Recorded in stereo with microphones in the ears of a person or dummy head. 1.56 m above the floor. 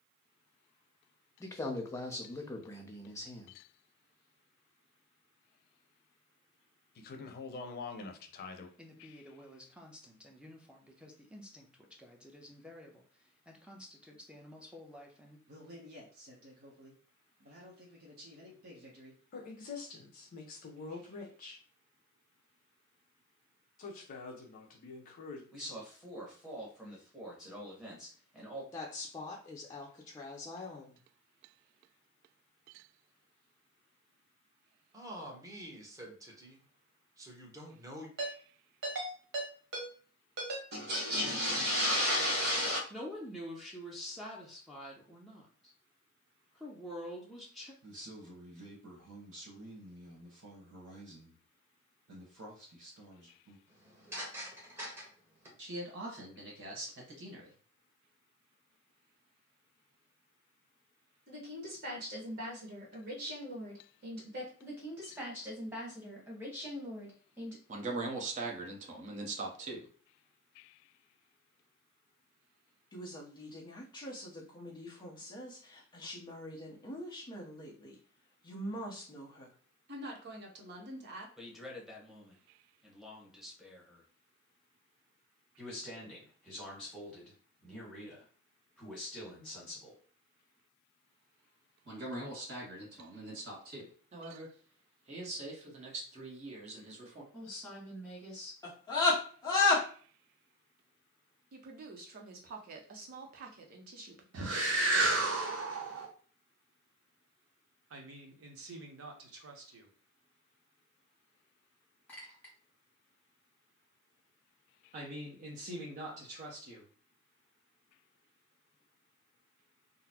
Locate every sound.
1.4 s a man speaking: 20° left (ahead or behind), 0.6 m
7.0 s a man speaking: 55° left (ahead or behind), 0.6 m
8.8 s a man speaking: 10° right (ahead or behind), 0.6 m
15.5 s a man speaking: 60° right (ahead or behind), 0.8 m
19.3 s a woman speaking: 55° left (ahead or behind), 0.9 m
23.8 s a man speaking: 50° left (ahead or behind), 0.8 m
25.5 s a man speaking: centre (ahead or behind), 1.2 m
28.7 s a woman speaking: 20° left (ahead or behind), 0.5 m
34.9 s a man speaking: 20° right (ahead or behind), 1.0 m
38.2 s a ringtone: 65° right (ahead or behind), 1.1 m
40.7 s a toilet flushing: 65° right (ahead or behind), 1.2 m
42.9 s a woman speaking: centre (ahead or behind), 0.5 m
47.8 s a man speaking: 80° right, 1.2 m
53.7 s dishes clattering: 15° right (ahead or behind), 1.2 m
55.6 s a man speaking: 70° right (ahead or behind), 1.2 m
61.3 s a woman speaking: 60° right (ahead or behind), 1.3 m
64.6 s a woman speaking: 10° right (ahead or behind), 1.1 m
67.7 s a man speaking: 45° right (ahead or behind), 0.8 m
72.9 s a woman speaking: 25° left (ahead or behind), 0.8 m
79.9 s a woman speaking: 65° right (ahead or behind), 1.0 m
81.4 s a man speaking: 5° right (ahead or behind), 1.0 m
85.6 s a man speaking: 5° left (ahead or behind), 1.6 m
91.8 s a man speaking: 60° right (ahead or behind), 1.9 m
94.1 s a man speaking: 40° right (ahead or behind), 1.2 m
97.3 s a woman speaking: 10° left (ahead or behind), 1.8 m
98.6 s a scream: 25° left (ahead or behind), 1.3 m
101.5 s a woman speaking: 55° right (ahead or behind), 0.6 m
104.3 s a whoosh: 80° right, 0.7 m
107.9 s a man speaking: 85° right, 0.7 m
112.1 s a clink: 15° left (ahead or behind), 0.9 m
114.9 s a man speaking: 45° right (ahead or behind), 0.7 m